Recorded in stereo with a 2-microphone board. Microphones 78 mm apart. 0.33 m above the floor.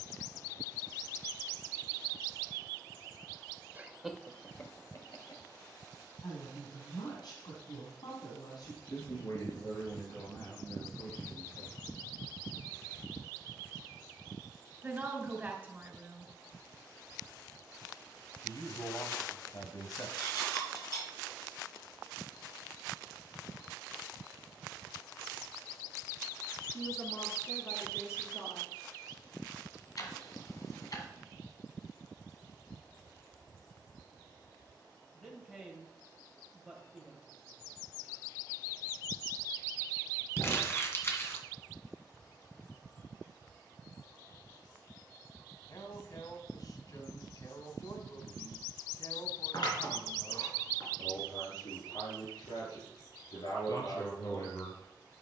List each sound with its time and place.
3.8 s laughter: 25° right (ahead or behind), 0.9 m; by 5.4 s 55° left (ahead or behind), 1.6 m
6.2 s a woman speaking: 65° left (ahead or behind), 3 m
8.9 s a man speaking: 55° left (ahead or behind), 5 m
14.8 s a woman speaking: 20° right (ahead or behind), 2.5 m
18.4 s a man speaking: 55° left (ahead or behind), 1.5 m
20.2 s dishes clattering: 50° left (ahead or behind), 3 m
26.7 s a woman speaking: 40° left (ahead or behind), 3 m
30.0 s ticking: 50° left (ahead or behind), 2 m
35.1 s a man speaking: centre (ahead or behind), 2 m
40.4 s crumpling: 35° left (ahead or behind), 2 m
45.7 s a man speaking: 55° left (ahead or behind), 2 m
49.5 s scissors: 65° left (ahead or behind), 3 m
51.0 s a man speaking: 80° left, 5 m
53.7 s a man speaking: 50° left (ahead or behind), 6.5 m